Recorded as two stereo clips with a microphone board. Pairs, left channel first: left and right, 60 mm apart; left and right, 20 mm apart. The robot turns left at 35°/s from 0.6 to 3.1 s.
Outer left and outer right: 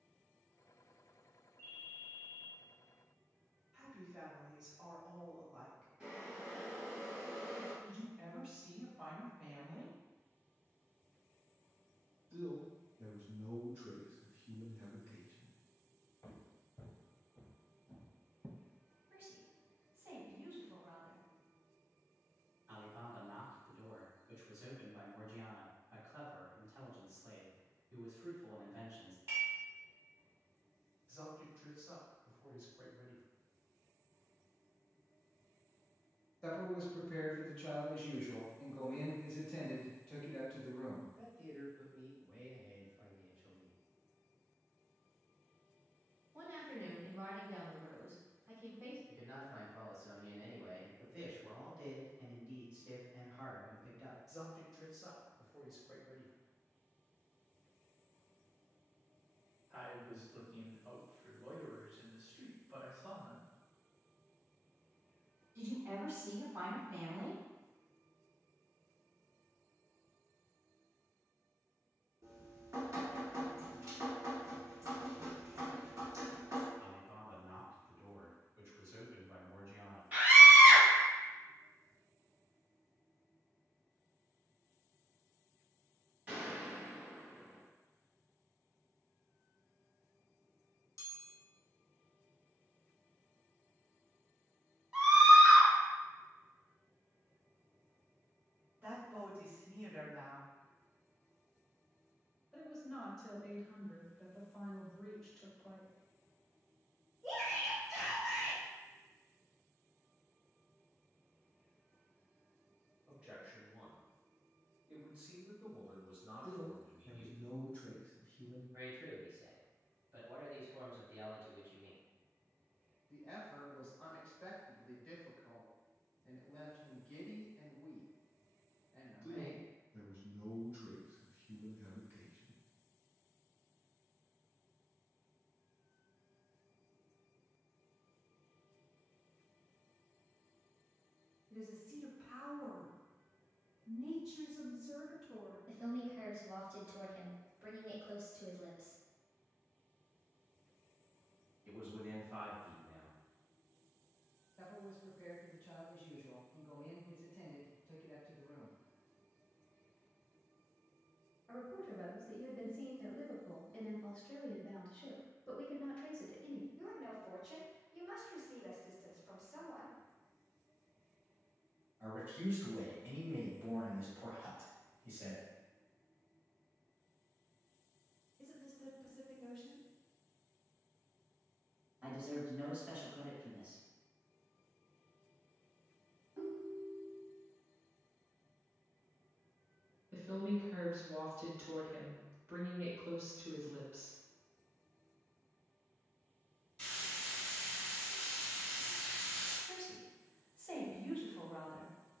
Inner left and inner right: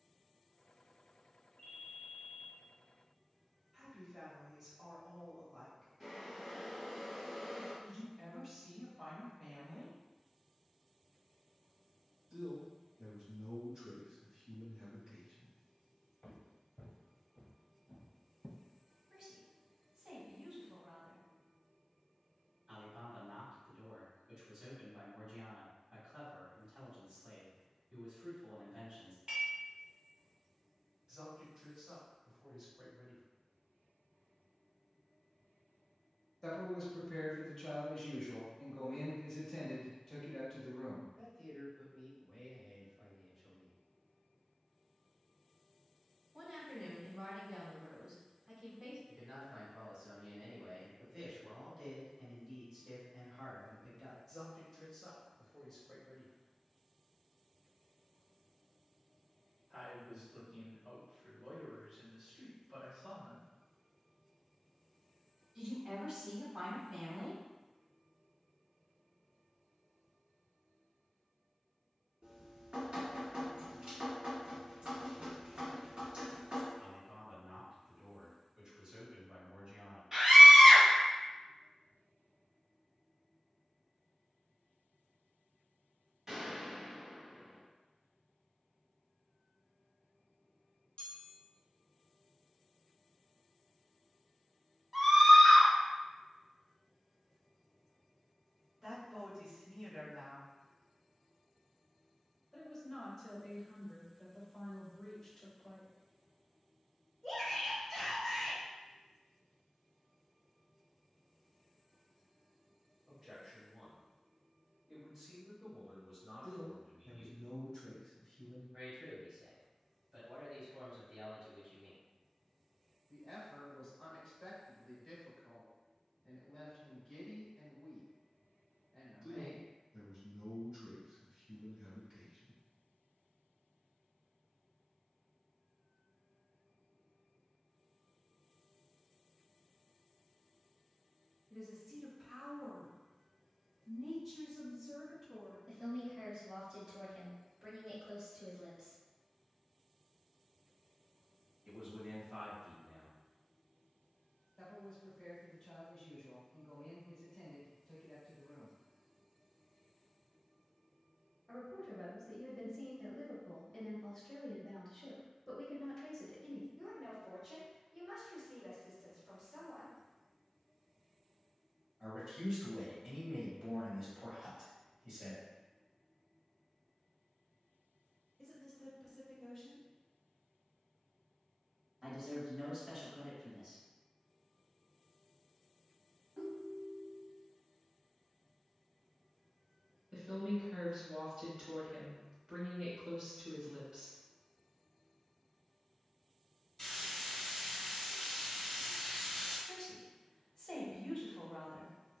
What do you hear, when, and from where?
1.6 s a ringtone: 65° left, 0.7 m; by 2.5 s 30° left, 0.7 m
3.7 s a woman speaking: 10° right (ahead or behind), 1.1 m
6.0 s boiling: 15° right (ahead or behind), 1.6 m
7.8 s a woman speaking: 15° right (ahead or behind), 0.9 m
12.3 s a man speaking: 25° right (ahead or behind), 1.5 m
16.2 s footsteps: 65° left (ahead or behind), 0.9 m; by 18.6 s 30° right (ahead or behind), 1.0 m
19.1 s a woman speaking: 45° right (ahead or behind), 1.8 m
22.7 s a man speaking: 50° right (ahead or behind), 1.4 m
29.3 s dishes clattering: 60° right (ahead or behind), 1.5 m
31.1 s a man speaking: 40° right (ahead or behind), 1.9 m
36.4 s a man speaking: 10° left (ahead or behind), 1.0 m
41.2 s a man speaking: 20° right (ahead or behind), 0.9 m
46.3 s a woman speaking: 40° right (ahead or behind), 1.8 m
49.1 s a man speaking: 55° right (ahead or behind), 1.9 m
51.0 s a man speaking: 20° right (ahead or behind), 1.4 m
54.3 s a man speaking: centre (ahead or behind), 0.9 m
59.7 s a man speaking: 20° right (ahead or behind), 1.1 m
65.5 s a woman speaking: 50° right (ahead or behind), 1.5 m
72.2 s dripping: 75° right (ahead or behind), 1.2 m
76.8 s a man speaking: 50° right (ahead or behind), 1.8 m
80.1 s a scream: 30° right (ahead or behind), 1.3 m
86.3 s a gunshot: 25° right (ahead or behind), 1.4 m
91.0 s a chime: 70° left (ahead or behind), 0.7 m
94.9 s a scream: 15° right (ahead or behind), 0.9 m
98.8 s a man speaking: 30° right (ahead or behind), 1.0 m
102.5 s a woman speaking: 5° left (ahead or behind), 0.9 m
107.2 s a shout: centre (ahead or behind), 1.0 m
113.1 s a man speaking: 20° right (ahead or behind), 1.2 m
116.4 s a man speaking: 20° left (ahead or behind), 1.5 m
118.7 s a man speaking: 45° right (ahead or behind), 1.7 m
123.1 s a woman speaking: 20° left (ahead or behind), 1.3 m
129.2 s a man speaking: 40° right (ahead or behind), 1.3 m
141.5 s a woman speaking: 5° right (ahead or behind), 1.0 m
145.7 s a woman speaking: 35° right (ahead or behind), 1.0 m
151.7 s a man speaking: 40° right (ahead or behind), 1.7 m
154.6 s a man speaking: 20° left (ahead or behind), 1.2 m
161.5 s a woman speaking: 20° left (ahead or behind), 0.9 m
166.8 s a woman speaking: 10° right (ahead or behind), 0.9 m
172.0 s a man speaking: 40° right (ahead or behind), 1.7 m
178.4 s a woman speaking: 5° left (ahead or behind), 0.9 m
182.0 s a man speaking: 30° right (ahead or behind), 1.2 m
186.4 s a ringtone: 50° right (ahead or behind), 0.8 m
190.1 s a woman speaking: 40° right (ahead or behind), 1.4 m
196.8 s frying: 15° left (ahead or behind), 1.6 m
199.7 s a woman speaking: 25° left (ahead or behind), 1.0 m